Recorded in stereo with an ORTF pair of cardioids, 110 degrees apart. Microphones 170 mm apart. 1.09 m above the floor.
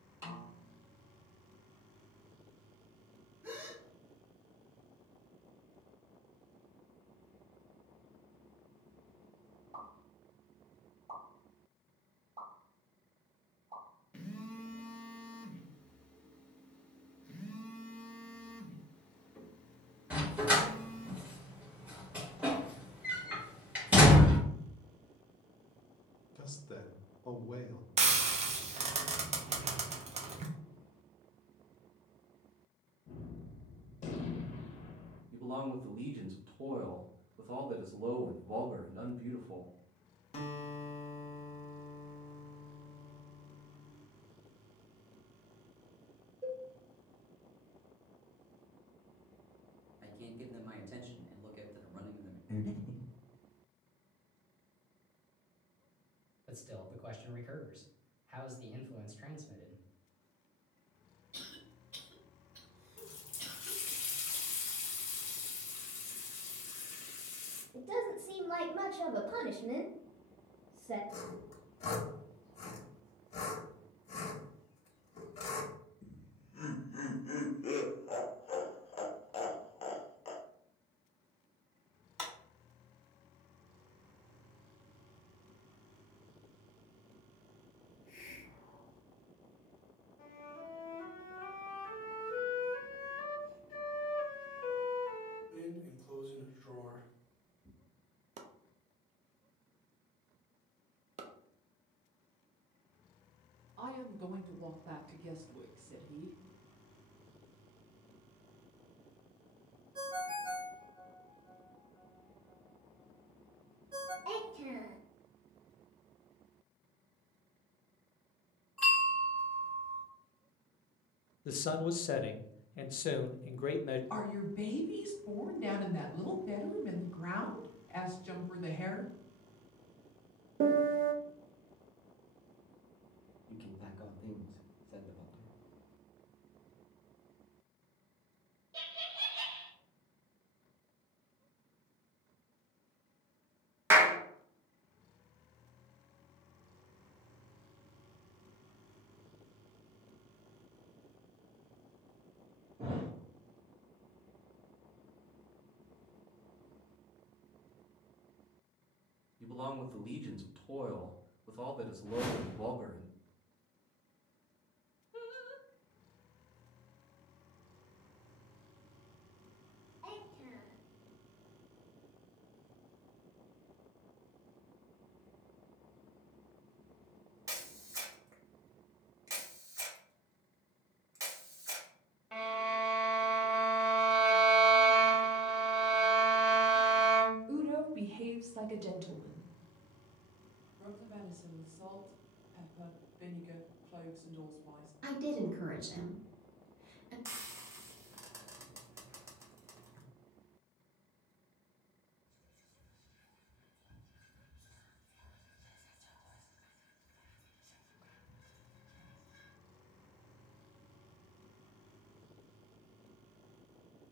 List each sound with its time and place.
0.2 s a snare drum: 15° right, 1.8 m
3.4 s a gasp: 10° right, 1.0 m
9.7 s a pop: 40° right, 1.7 m
14.1 s a phone buzzing: 5° left, 0.7 m
20.1 s a dog barking: 10° right, 1.6 m
26.4 s a man speaking: 25° left, 0.9 m
28.0 s frying: 45° right, 0.7 m
33.1 s a gunshot: 45° left, 1.0 m
35.3 s a man speaking: 55° right, 0.8 m
40.3 s a guitar: 35° left, 1.0 m
46.4 s a cowbell: 20° right, 1.0 m
50.0 s a man speaking: 15° right, 1.2 m
52.5 s breathing: 15° left, 0.8 m
56.5 s a man speaking: 5° right, 2 m
61.3 s a cough: 15° right, 2 m
63.0 s a running tap: 50° left, 1.1 m
67.7 s a woman speaking: 40° right, 0.8 m
71.1 s sawing: 45° left, 1.4 m
76.0 s laughter: 40° left, 0.8 m
82.2 s a clap: straight ahead, 2 m
87.8 s a hiss: 60° left, 1.1 m
90.2 s a flute: 65° left, 1.0 m
95.5 s a drawer: 5° right, 1.9 m
98.4 s chopping: 45° right, 0.6 m
103.8 s a woman speaking: 70° right, 1.1 m
110.0 s a ringtone: 25° right, 1.1 m
114.2 s a child speaking: 40° right, 0.7 m
118.8 s a bell: 5° left, 1.7 m
121.5 s a man speaking: 60° left, 0.6 m
124.1 s a woman speaking: 10° left, 1.9 m
130.6 s a piano: 55° right, 0.5 m
133.5 s a man speaking: 30° left, 1.3 m
138.7 s laughter: 25° right, 1.3 m
143.9 s a clap: 15° right, 0.7 m
152.8 s a thud: 35° right, 1.4 m
159.4 s a man speaking: 5° right, 1.0 m
162.1 s a whoosh: 10° left, 0.9 m
165.1 s singing: 40° left, 0.9 m
170.0 s a child speaking: 5° right, 2 m
177.5 s a camera shutter: 20° right, 1.2 m
182.3 s a violin: 5° right, 1.2 m
187.5 s a woman speaking: 45° right, 1.1 m
190.8 s a woman speaking: 15° right, 2.0 m
195.0 s a woman speaking: 65° right, 1.5 m
197.2 s frying: 15° right, 0.7 m
202.3 s whispering: 20° right, 2.0 m